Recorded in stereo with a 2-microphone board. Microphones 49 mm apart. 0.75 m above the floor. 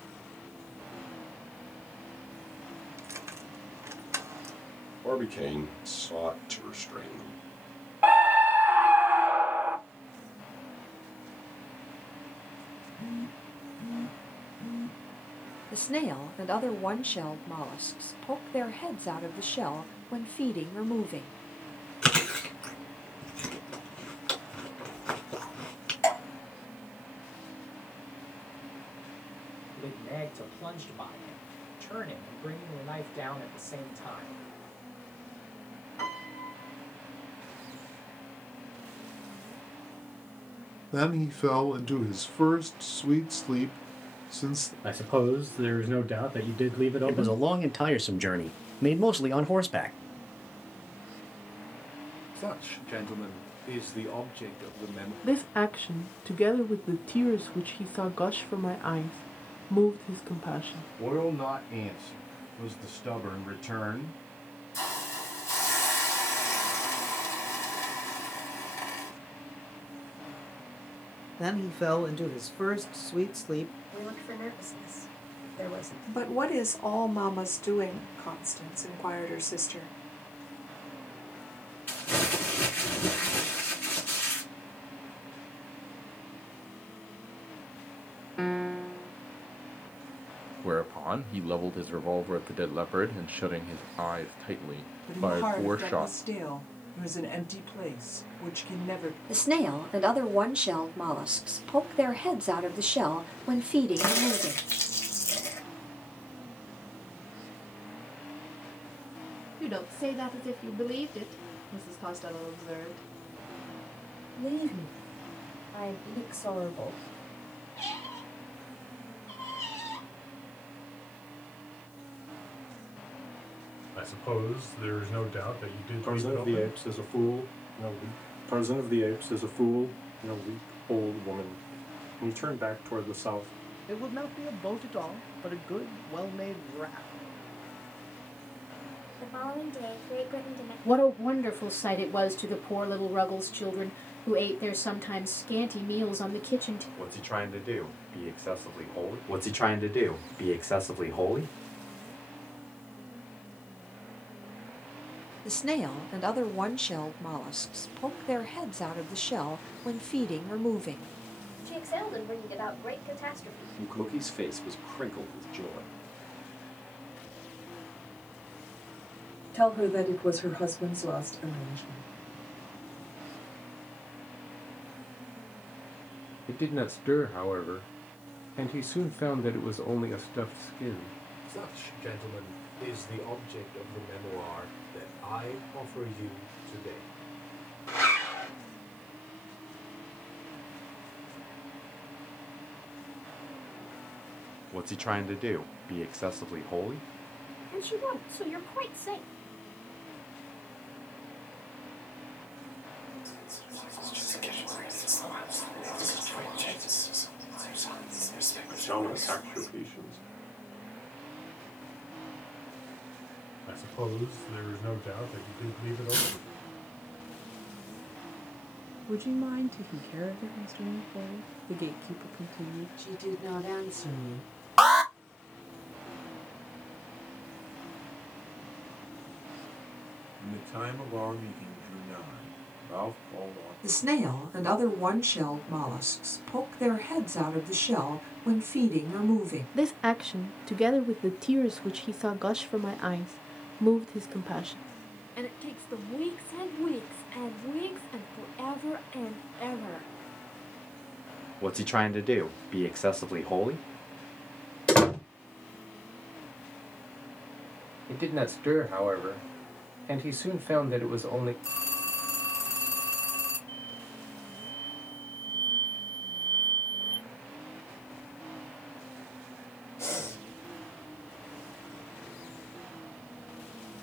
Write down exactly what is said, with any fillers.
Barbicane sought to restrain them. The snail and other one-shelled mollusks poke their heads out of the shell when feeding or moving. Big Negta plunged by him, turning and bringing the knife down at the same time. Then he fell into his first sweet sleep since... I suppose there is no doubt that you did leave it open. It was a long and tiresome journey, made mostly on horseback. Such, gentlemen, is the object of the memory. This action, together with the tears which he saw gush from my eyes, moved his compassion. Will not answer, was the stubborn return. Then he fell into his first sweet sleep. We looked for nervousness. There wasn't. But what is all Mama's doing, Constance inquired her sister. Whereupon he leveled his revolver at the dead leopard and shutting his eyes tightly, fired four shots. Still. It was an empty place, which can never... The snail and other one-shelled mollusks poke their heads out of the shell when feeding and moving. You don't say that as if you believed it, Missus Costello observed. Believe me, I'm inexorable. I suppose there is no doubt that you did. Tarzan of the Apes is a fool, no weak. Tarzan of the Apes is a fool, no weak, old woman. And he turned back toward the south. It would not be a boat at all, but a good, well-made raft. The following day, Great Britain demanded... What a wonderful sight it was to the poor little Ruggles children who ate their sometimes scanty meals on the kitchen table. What's he trying to do? Be excessively holy? What's he trying to do? Be excessively holy? The snail and other one-shelled mollusks poke their heads out of the shell when feeding or moving. She excelled in bringing about great catastrophe. Mukoki's face was crinkled with joy. Tell her that it was her husband's last arrangement. It did not stir, however, and he soon found that it was only a stuffed skin. Such, gentlemen, is the object of the memoir that I offer you today. What's he trying to do? Be excessively holy? And she won't, so you're quite safe. I suppose there is no doubt that you did leave it open. Would you mind taking care of it, Mister Wingfold? The gatekeeper continued. She did not answer me. When the time of our meeting drew nigh, Ralph called on... The snail and other one-shelled mollusks poke their heads out of the shell when feeding or moving. This action, together with the tears which he saw gush from my eyes, moved his compassion. And it takes them weeks and weeks and weeks and forever and ever. What's he trying to do? Be excessively holy? It did not stir, however, and he soon found that it was only...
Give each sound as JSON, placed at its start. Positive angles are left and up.
{"t": 3.0, "sound": "keys jangling", "side_deg": -70, "distance_m": 0.6}
{"t": 5.0, "sound": "a man speaking", "side_deg": 5, "distance_m": 1.6}
{"t": 8.0, "sound": "a scream", "side_deg": -40, "distance_m": 0.8}
{"t": 13.0, "sound": "a phone buzzing", "side_deg": 50, "distance_m": 1.4}
{"t": 15.7, "sound": "a woman speaking", "side_deg": 30, "distance_m": 0.7}
{"t": 22.0, "sound": "chewing", "side_deg": 20, "distance_m": 2.5}
{"t": 26.0, "sound": "dripping", "side_deg": 65, "distance_m": 3.0}
{"t": 29.8, "sound": "a man speaking", "side_deg": 50, "distance_m": 1.8}
{"t": 36.0, "sound": "a piano", "side_deg": 75, "distance_m": 2.5}
{"t": 40.9, "sound": "a man speaking", "side_deg": 5, "distance_m": 0.8}
{"t": 44.8, "sound": "a man speaking", "side_deg": -30, "distance_m": 1.0}
{"t": 47.1, "sound": "a man speaking", "side_deg": 0, "distance_m": 0.6}
{"t": 52.4, "sound": "a man speaking", "side_deg": 30, "distance_m": 1.1}
{"t": 55.2, "sound": "a woman speaking", "side_deg": 30, "distance_m": 0.7}
{"t": 61.0, "sound": "a man speaking", "side_deg": 15, "distance_m": 2.0}
{"t": 64.7, "sound": "a hiss", "side_deg": 65, "distance_m": 3.5}
{"t": 71.4, "sound": "a man speaking", "side_deg": 5, "distance_m": 0.7}
{"t": 73.9, "sound": "a woman speaking", "side_deg": 55, "distance_m": 3.0}
{"t": 76.1, "sound": "a woman speaking", "side_deg": 60, "distance_m": 1.5}
{"t": 81.9, "sound": "crumpling", "side_deg": 40, "distance_m": 2.0}
{"t": 88.4, "sound": "a piano", "side_deg": 0, "distance_m": 0.5}
{"t": 90.6, "sound": "a man speaking", "side_deg": -35, "distance_m": 0.6}
{"t": 95.1, "sound": "a woman speaking", "side_deg": 55, "distance_m": 1.6}
{"t": 99.3, "sound": "a woman speaking", "side_deg": -20, "distance_m": 1.2}
{"t": 104.0, "sound": "a crack", "side_deg": 60, "distance_m": 1.2}
{"t": 109.6, "sound": "a woman speaking", "side_deg": -10, "distance_m": 1.1}
{"t": 114.4, "sound": "a woman speaking", "side_deg": 55, "distance_m": 3.0}
{"t": 117.8, "sound": "a squeak", "side_deg": 75, "distance_m": 3.0}
{"t": 124.0, "sound": "a man speaking", "side_deg": 45, "distance_m": 3.0}
{"t": 126.0, "sound": "a man speaking", "side_deg": 20, "distance_m": 1.4}
{"t": 128.5, "sound": "a man speaking", "side_deg": -50, "distance_m": 1.7}
{"t": 133.9, "sound": "a man speaking", "side_deg": 15, "distance_m": 0.8}
{"t": 139.2, "sound": "a woman speaking", "side_deg": 40, "distance_m": 2.0}
{"t": 140.8, "sound": "a woman speaking", "side_deg": 50, "distance_m": 1.2}
{"t": 147.0, "sound": "a man speaking", "side_deg": 35, "distance_m": 1.5}
{"t": 149.3, "sound": "a man speaking", "side_deg": 50, "distance_m": 1.6}
{"t": 155.4, "sound": "a woman speaking", "side_deg": 15, "distance_m": 0.7}
{"t": 161.7, "sound": "a woman speaking", "side_deg": 80, "distance_m": 2.5}
{"t": 163.8, "sound": "a man speaking", "side_deg": 10, "distance_m": 1.2}
{"t": 169.5, "sound": "a woman speaking", "side_deg": 40, "distance_m": 2.5}
{"t": 176.5, "sound": "a man speaking", "side_deg": 50, "distance_m": 0.7}
{"t": 181.5, "sound": "a man speaking", "side_deg": 40, "distance_m": 3.0}
{"t": 187.9, "sound": "a zipper", "side_deg": 55, "distance_m": 2.5}
{"t": 194.7, "sound": "a man speaking", "side_deg": -20, "distance_m": 0.5}
{"t": 197.7, "sound": "a woman speaking", "side_deg": 35, "distance_m": 1.1}
{"t": 203.2, "sound": "whispering", "side_deg": 60, "distance_m": 1.8}
{"t": 208.7, "sound": "a man speaking", "side_deg": 45, "distance_m": 2.5}
{"t": 213.7, "sound": "a man speaking", "side_deg": 55, "distance_m": 3.0}
{"t": 216.1, "sound": "tearing paper", "side_deg": 35, "distance_m": 3.0}
{"t": 219.1, "sound": "a woman speaking", "side_deg": -60, "distance_m": 0.8}
{"t": 223.0, "sound": "a woman speaking", "side_deg": 35, "distance_m": 3.5}
{"t": 224.8, "sound": "an alarm", "side_deg": -5, "distance_m": 1.0}
{"t": 230.4, "sound": "a man speaking", "side_deg": -45, "distance_m": 1.4}
{"t": 233.8, "sound": "a woman speaking", "side_deg": -60, "distance_m": 1.9}
{"t": 239.8, "sound": "a woman speaking", "side_deg": -15, "distance_m": 0.5}
{"t": 245.4, "sound": "a woman speaking", "side_deg": 35, "distance_m": 0.8}
{"t": 251.6, "sound": "a man speaking", "side_deg": 20, "distance_m": 1.0}
{"t": 254.9, "sound": "a door slam", "side_deg": 25, "distance_m": 2.0}
{"t": 258.1, "sound": "a man speaking", "side_deg": -50, "distance_m": 1.6}
{"t": 261.6, "sound": "a phone ringing", "side_deg": 90, "distance_m": 2.0}
{"t": 263.7, "sound": "an explosion", "side_deg": 85, "distance_m": 2.5}
{"t": 270.0, "sound": "breathing", "side_deg": 65, "distance_m": 2.5}